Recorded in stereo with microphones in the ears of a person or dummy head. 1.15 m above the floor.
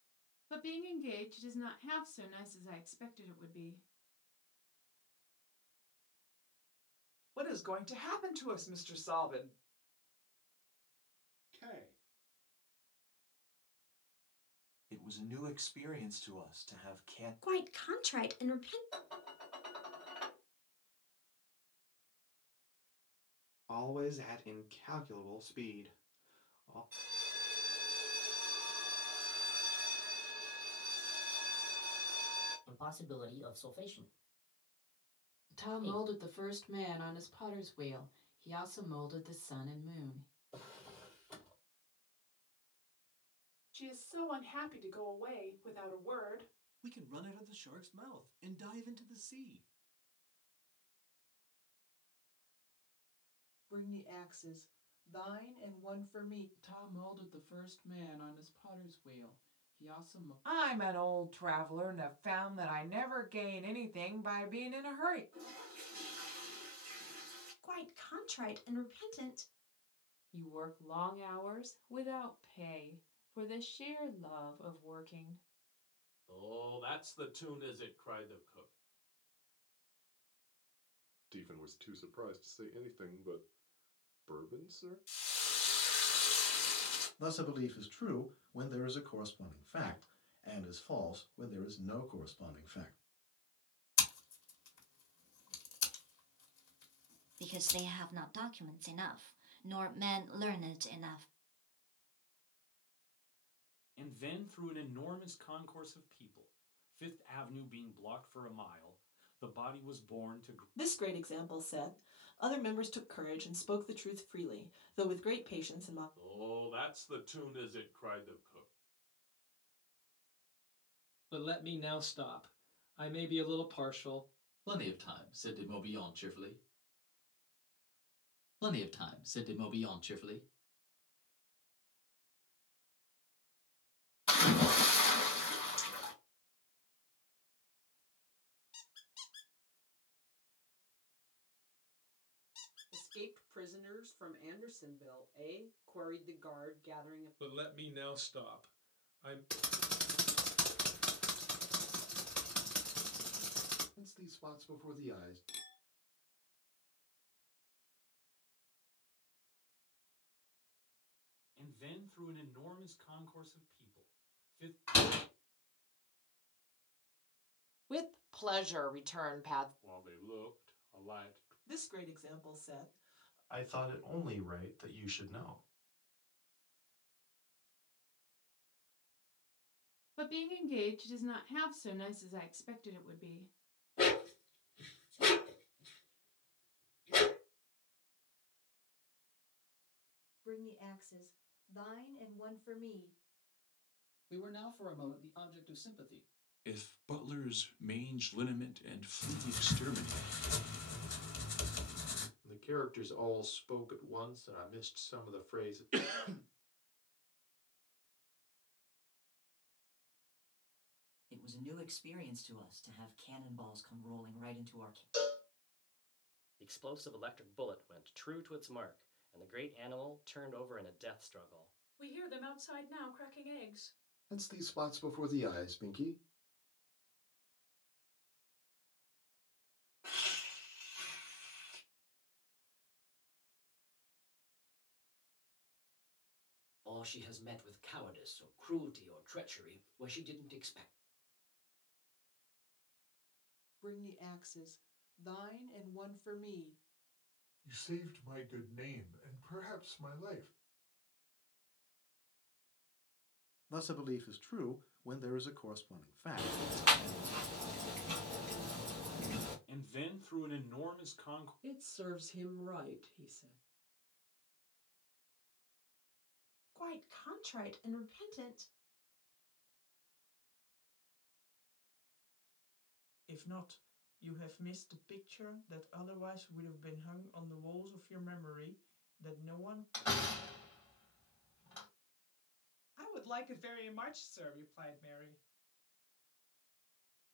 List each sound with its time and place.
0.5 s a woman speaking: 45° left (ahead or behind), 0.7 m
7.4 s a woman speaking: 5° right (ahead or behind), 1.2 m
11.5 s a man speaking: 25° right (ahead or behind), 0.7 m
14.9 s a man speaking: 10° right (ahead or behind), 0.7 m
17.4 s a woman speaking: 60° left (ahead or behind), 0.8 m
18.9 s dishes clattering: 5° right (ahead or behind), 1.8 m
23.7 s a man speaking: 45° left (ahead or behind), 1.3 m
26.9 s a bell: 10° right (ahead or behind), 0.7 m
32.7 s a man speaking: 10° left (ahead or behind), 2 m
35.5 s a woman speaking: 15° left (ahead or behind), 1.8 m
40.5 s a drawer: centre (ahead or behind), 1.8 m
43.7 s a woman speaking: 10° left (ahead or behind), 1.8 m
46.8 s a man speaking: 35° right (ahead or behind), 0.7 m
53.7 s a woman speaking: 25° left (ahead or behind), 1.3 m
56.5 s a woman speaking: 65° left (ahead or behind), 0.7 m
60.5 s a woman speaking: 45° right (ahead or behind), 0.9 m
65.3 s a toilet flushing: 45° right (ahead or behind), 0.8 m
67.6 s a woman speaking: 75° left (ahead or behind), 1.2 m
70.3 s a woman speaking: 30° left (ahead or behind), 0.6 m
76.3 s a man speaking: 20° left (ahead or behind), 1.3 m
81.3 s a man speaking: 30° right (ahead or behind), 0.6 m
85.1 s frying: 45° left (ahead or behind), 0.9 m
87.2 s a man speaking: 55° left (ahead or behind), 1.2 m
94.0 s scissors: 75° left (ahead or behind), 1.1 m
97.4 s a woman speaking: 40° right (ahead or behind), 0.5 m
104.0 s a man speaking: 40° left (ahead or behind), 0.6 m
110.8 s a woman speaking: 30° left (ahead or behind), 0.7 m
116.2 s a man speaking: 5° right (ahead or behind), 0.9 m
121.3 s a man speaking: 25° left (ahead or behind), 1.6 m
124.7 s a man speaking: 15° right (ahead or behind), 1.4 m
128.6 s a man speaking: 80° left, 1.3 m
134.3 s a splash: 25° left (ahead or behind), 1.7 m
138.7 s a squeak: 35° left (ahead or behind), 0.6 m
142.9 s a woman speaking: 25° right (ahead or behind), 0.7 m
147.4 s a man speaking: 45° right (ahead or behind), 0.6 m
149.5 s typing on a keyboard: 5° left (ahead or behind), 0.5 m
154.0 s a man speaking: 5° right (ahead or behind), 1.0 m
155.5 s a clink: 65° left (ahead or behind), 0.7 m
161.6 s a man speaking: 10° left (ahead or behind), 1.9 m
164.9 s a door slam: 10° left (ahead or behind), 2 m
167.9 s a woman speaking: 5° left (ahead or behind), 0.6 m
169.8 s a man speaking: 15° left (ahead or behind), 1.2 m
171.7 s a woman speaking: centre (ahead or behind), 1.4 m
173.5 s a man speaking: 10° left (ahead or behind), 2 m
180.2 s a woman speaking: 35° left (ahead or behind), 0.8 m
184.0 s a dog barking: 40° left (ahead or behind), 1.1 m
190.4 s a woman speaking: 55° left (ahead or behind), 1.1 m
194.3 s a man speaking: 20° left (ahead or behind), 1.6 m
196.7 s a man speaking: 60° left (ahead or behind), 0.8 m
199.2 s writing: 65° left (ahead or behind), 1.3 m
202.4 s a man speaking: 70° left (ahead or behind), 1.0 m
205.9 s a cough: 30° right (ahead or behind), 0.6 m
211.3 s a man speaking: 25° right (ahead or behind), 1.4 m
215.1 s a cowbell: 25° right (ahead or behind), 1.3 m
216.6 s a man speaking: 5° left (ahead or behind), 0.6 m
222.0 s a woman speaking: 70° left (ahead or behind), 1.2 m
224.3 s a man speaking: 15° left (ahead or behind), 1.0 m
230.0 s laughter: 10° right (ahead or behind), 1.2 m
236.8 s a man speaking: 5° right (ahead or behind), 1.6 m
243.8 s a woman speaking: 35° left (ahead or behind), 0.7 m
247.6 s a man speaking: 10° left (ahead or behind), 1.9 m
253.7 s a man speaking: 15° left (ahead or behind), 0.5 m
256.4 s ticking: 35° right (ahead or behind), 1.4 m
259.7 s a man speaking: 30° left (ahead or behind), 1.1 m
261.6 s a woman speaking: 40° right (ahead or behind), 1.3 m
266.8 s a woman speaking: 20° left (ahead or behind), 1.5 m
273.3 s a woman speaking: 75° left (ahead or behind), 1.2 m
279.9 s a door slam: 10° left (ahead or behind), 2.0 m
283.0 s a woman speaking: 65° left (ahead or behind), 1.0 m